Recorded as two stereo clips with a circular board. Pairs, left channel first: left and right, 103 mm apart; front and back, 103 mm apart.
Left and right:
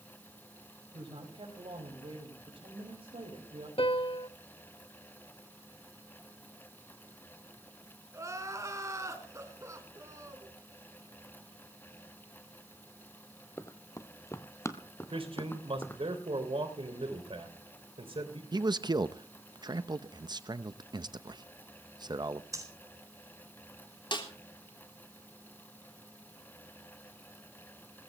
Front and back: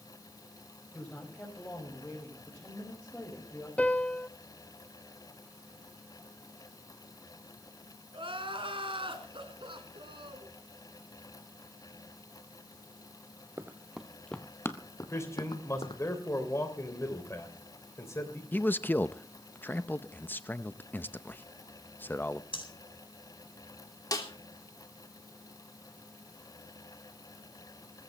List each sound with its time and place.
0.9 s a woman speaking: 75° right, 5 m
3.8 s a piano: 75° left, 1.1 m
8.1 s crying: 150° right, 2 m
13.6 s running footsteps: 130° left, 1.0 m; by 16.0 s 20° left, 1.7 m
15.0 s a man speaking: 60° right, 3 m
18.5 s a man speaking: 65° right, 0.7 m
22.5 s breathing: 35° right, 4.5 m
24.1 s a snare drum: 55° left, 3 m